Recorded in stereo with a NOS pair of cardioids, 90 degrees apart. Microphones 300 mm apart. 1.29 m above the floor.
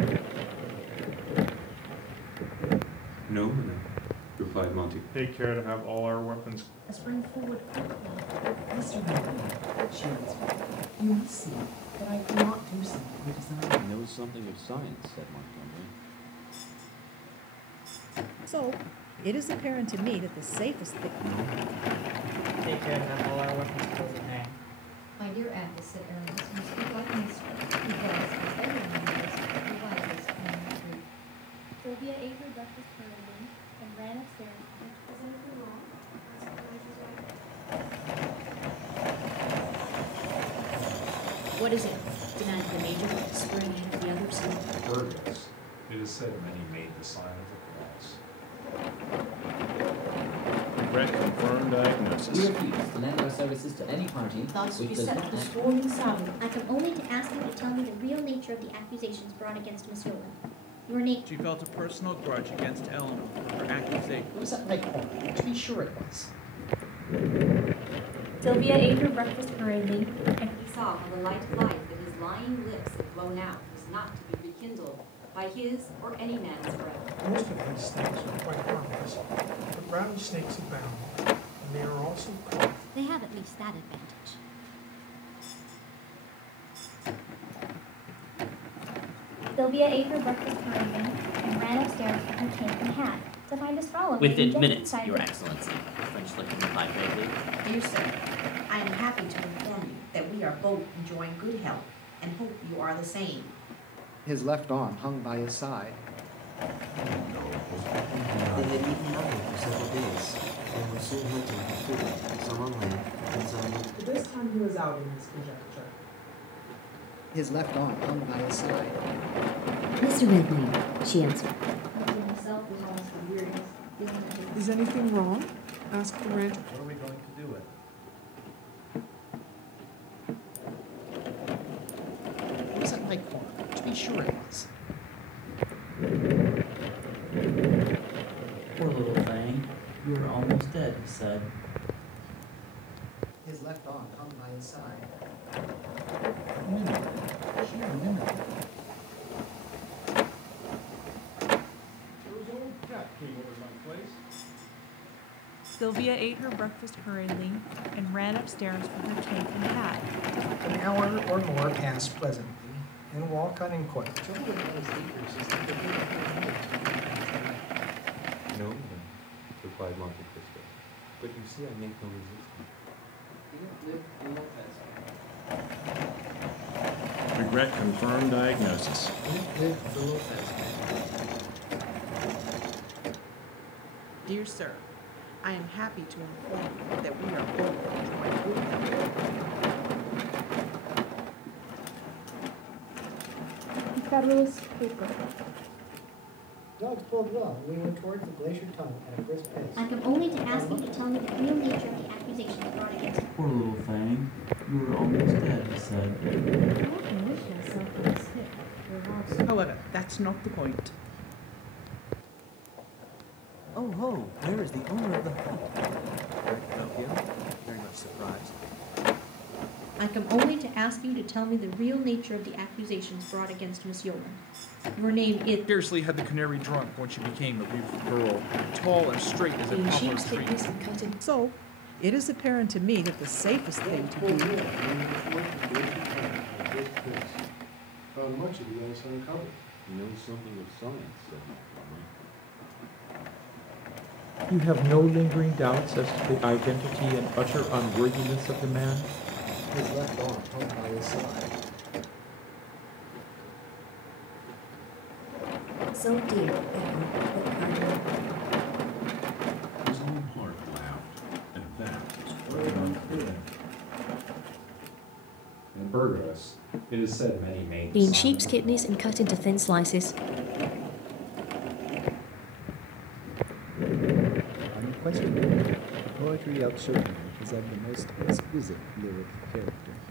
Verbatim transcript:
No, no, replied Monty. Take care to have all our weapons. Let's bring forward Mister Bentley, she answered. You must see that I cannot do something with design. He knows something of science, said Montgomery. So, it is apparent to me that the safest thing... Take care to have all our weapons close at hand. My dear Athos, said Aramis, you speak like an expert, because, as everyone knows, the wildest and the truth. Sylvia ate her breakfast hurriedly and ran upstairs. Is anything wrong? What is it? demanded the major, spurring in the others. Birds. It is said many made the sign of the cross. Correct, confirmed diagnosis. We refuse to lend our services to any party. Thus we set up the swarming sovereign. I come only to ask you to tell me the real nature of the accusations brought against Miss Yola. Your nature. She felt a personal grudge against Eleanor for her accusation. It was at Leghorn. To be sure it was. Sylvia ate her breakfast hurriedly, and he saw how the light of life that his lying lips had blown out was not to be rekindled by his or any man's breath. Most of these snakes are quite harmless, but brown snakes abound, and they are also cold. They have at least that advantage. Sylvia ate her breakfast hurriedly and ran upstairs with her cake and hat to find a straw. Within minutes, Your Excellency, French-looking replied gravely. Dear sir, I am happy to inform you that we are both enjoying good health and hope you are the same. His left arm hung by his side. They had eaten nothing for several days, and were soon hunting for food, some on land and some... The best time he was out in his conjecture. His left arm hung by his side. Mister Bentley, she answered. Is anything wrong? Asked the rancher. What are we going to do with it? It was at Leghorn. To be sure it was. Poor little thing. You were almost dead, he said. His left arm hung by his side. Women. Sheer women. There was an old cat came over to my place. Sylvia ate her breakfast hurriedly and ran upstairs for her cake and hat. An hour or more passed pleasantly, and Walcott inquired. No, no, replied Monte Cristo. But you see, I make no resistance. Regret confirmed diagnosis. Dear sir, I am happy to inform you that we are both enjoying good health. Federalist paper. Dogs pulled well. We went towards the Glacier Tongue at a brisk pace. I come only to ask you to tell me the real nature of the accusations brought against you. Poor little thing. You were almost dead, he said. However, that's not the point. Oh ho, where is the owner of the hut? Very much surprised. I come only to ask you to tell me the real nature of the accusations brought against Miss Yola. Your name is... Scarcely had the canary drunk when she became a beautiful girl, tall and straight as a poplar tree. So, it is apparent to me that the safest thing to do... Found much of the ice uncovered. He knows something of science, said Montgomery. You have no lingering doubts as to the identity and utter unworthiness of the man? His left arm hung by his side. So deep that Cardinal. His own heart laughed, and that was quite unfair. In Burgos, it is said many made in sheep's kidneys and cut into thin slices. Unquestionably, the poetry outshone is of the most exquisite lyric character.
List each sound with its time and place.
3.3 s a man speaking: 45° right, 2.5 m
5.1 s a man speaking: 5° right, 1.3 m
6.9 s a woman speaking: 45° right, 5 m
8.7 s a woman speaking: straight ahead, 2.5 m
13.8 s a man speaking: 15° right, 1.1 m
18.5 s a woman speaking: 25° right, 0.7 m
21.2 s a man speaking: 70° right, 7 m
22.6 s a man speaking: 15° right, 3 m
25.2 s a woman speaking: 55° right, 5 m
31.8 s a woman speaking: 10° right, 4.5 m
35.1 s a woman speaking: 60° right, 6 m
41.6 s a woman speaking: 45° right, 2 m
44.7 s a man speaking: 65° right, 4 m
50.8 s a man speaking: 60° left, 0.9 m
52.3 s a man speaking: 15° left, 1.7 m
54.5 s a woman speaking: 40° right, 4.5 m
56.4 s a woman speaking: 30° right, 2.5 m
61.3 s a woman speaking: 40° left, 0.7 m
64.3 s a man speaking: straight ahead, 2.5 m
68.4 s a woman speaking: 5° left, 2 m
70.6 s a woman speaking: 70° right, 6.5 m
77.2 s a man speaking: 30° right, 5 m
83.0 s a woman speaking: 40° right, 0.8 m
89.6 s a woman speaking: 20° right, 5 m
94.2 s a man speaking: 60° left, 1.1 m
97.6 s a woman speaking: 65° right, 3.5 m
104.3 s a man speaking: 5° right, 1.3 m
107.0 s a man speaking: 45° right, 5.5 m
108.6 s a man speaking: 15° right, 4 m
114.0 s a woman speaking: 15° right, 3 m
117.3 s a man speaking: 35° left, 1.0 m
120.0 s a woman speaking: 30° left, 0.8 m
121.9 s a woman speaking: 65° right, 6 m
124.5 s a woman speaking: 35° right, 0.7 m
126.7 s a man speaking: 5° right, 3 m
132.7 s a man speaking: 65° left, 0.8 m
138.8 s a man speaking: 50° right, 4 m
143.4 s a man speaking: 45° right, 5.5 m
146.7 s a man speaking: 15° right, 5.5 m
152.3 s a man speaking: 5° right, 2.5 m
155.8 s a woman speaking: 60° left, 0.6 m
160.6 s a man speaking: straight ahead, 2 m
164.2 s a man speaking: 50° right, 1.8 m
168.5 s a man speaking: 20° right, 4 m
173.5 s a man speaking: 70° right, 6.5 m
177.4 s a man speaking: 50° left, 0.9 m
179.2 s a man speaking: 50° left, 1.2 m
184.3 s a woman speaking: 45° right, 0.9 m
194.0 s a woman speaking: 70° right, 0.7 m
196.8 s a man speaking: 25° right, 4 m
199.8 s a woman speaking: 20° right, 2 m
203.4 s a man speaking: straight ahead, 2.5 m
206.8 s a woman speaking: 65° right, 1.1 m
209.5 s a woman speaking: 40° left, 0.9 m
213.8 s a man speaking: 10° left, 0.9 m
220.0 s a woman speaking: 30° right, 1.7 m
225.7 s a man speaking: 45° left, 0.6 m
229.7 s a woman speaking: 30° right, 2.5 m
231.2 s a woman speaking: 60° right, 0.5 m
233.8 s a man speaking: 65° right, 6.5 m
239.9 s a man speaking: 20° right, 1.7 m
244.5 s a woman speaking: 5° right, 0.9 m
249.7 s a man speaking: 15° right, 3 m
255.9 s a woman speaking: 60° left, 1.3 m
259.8 s a man speaking: 40° left, 1.1 m
262.4 s a man speaking: 60° right, 4 m
265.8 s a man speaking: 45° right, 2 m
267.9 s a woman speaking: 35° left, 0.5 m
274.7 s a man speaking: 35° right, 0.6 m